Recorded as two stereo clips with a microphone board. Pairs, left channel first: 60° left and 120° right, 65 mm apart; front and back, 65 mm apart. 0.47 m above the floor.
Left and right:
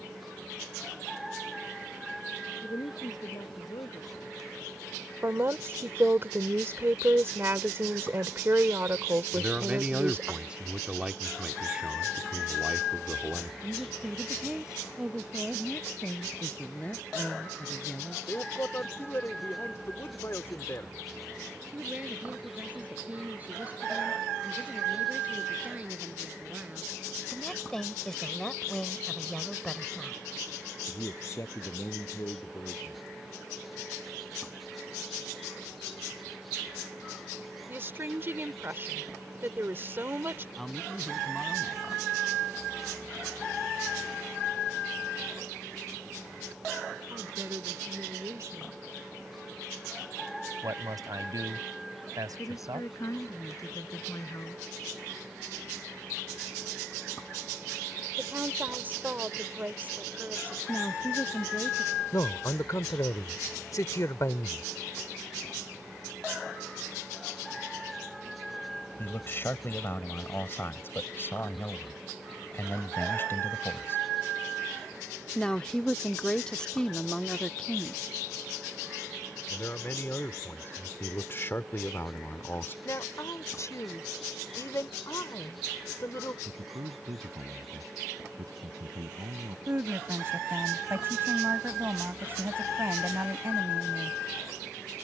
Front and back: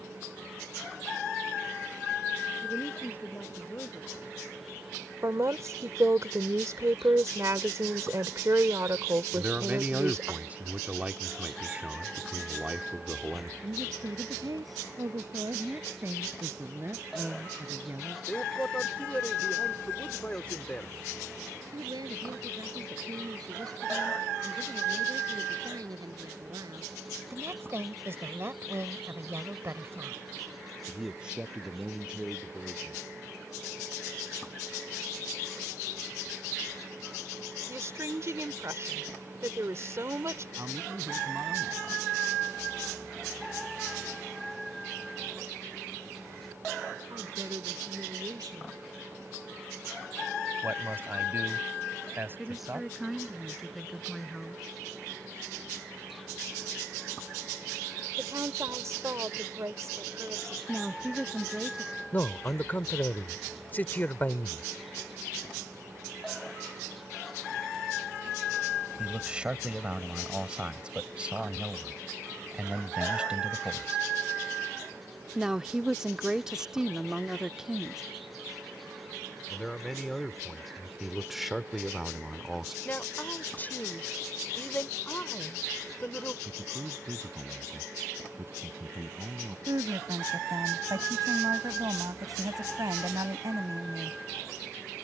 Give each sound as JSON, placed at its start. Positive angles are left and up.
{"t": 2.6, "sound": "a woman speaking", "azimuth_deg": 65}
{"t": 5.2, "sound": "a woman speaking", "azimuth_deg": -160}
{"t": 9.3, "sound": "a man speaking", "azimuth_deg": -170}
{"t": 13.6, "sound": "a woman speaking", "azimuth_deg": 160}
{"t": 15.5, "sound": "a woman speaking", "azimuth_deg": 130}
{"t": 18.3, "sound": "a man speaking", "azimuth_deg": 65}
{"t": 21.7, "sound": "a woman speaking", "azimuth_deg": 175}
{"t": 27.3, "sound": "a woman speaking", "azimuth_deg": 140}
{"t": 30.9, "sound": "a man speaking", "azimuth_deg": 105}
{"t": 37.7, "sound": "a woman speaking", "azimuth_deg": -160}
{"t": 40.6, "sound": "a man speaking", "azimuth_deg": 145}
{"t": 47.1, "sound": "a woman speaking", "azimuth_deg": -160}
{"t": 50.6, "sound": "a man speaking", "azimuth_deg": -125}
{"t": 52.4, "sound": "a woman speaking", "azimuth_deg": 95}
{"t": 58.2, "sound": "a woman speaking", "azimuth_deg": -170}
{"t": 60.7, "sound": "a woman speaking", "azimuth_deg": 105}
{"t": 62.1, "sound": "a man speaking", "azimuth_deg": 55}
{"t": 69.0, "sound": "a man speaking", "azimuth_deg": 110}
{"t": 75.3, "sound": "a woman speaking", "azimuth_deg": 115}
{"t": 79.5, "sound": "a man speaking", "azimuth_deg": 90}
{"t": 81.0, "sound": "a man speaking", "azimuth_deg": 95}
{"t": 82.8, "sound": "a woman speaking", "azimuth_deg": 55}
{"t": 86.5, "sound": "a man speaking", "azimuth_deg": -135}
{"t": 89.7, "sound": "a woman speaking", "azimuth_deg": -170}